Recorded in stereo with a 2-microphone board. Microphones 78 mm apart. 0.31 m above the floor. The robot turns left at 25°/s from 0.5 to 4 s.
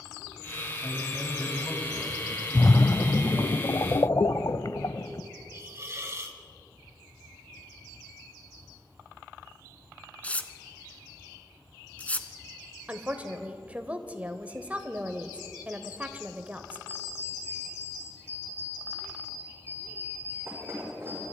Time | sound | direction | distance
0.8 | a man speaking | 55° left | 2.5 m
2.5 | a splash | 135° left | 0.5 m
5.5 | a hiss | 35° right (ahead or behind) | 1.2 m
10.2 | tearing paper | 20° left (ahead or behind) | 0.8 m
12.9 | a woman speaking | 15° right (ahead or behind) | 1.0 m
16.9 | an alarm clock | 30° right (ahead or behind) | 7 m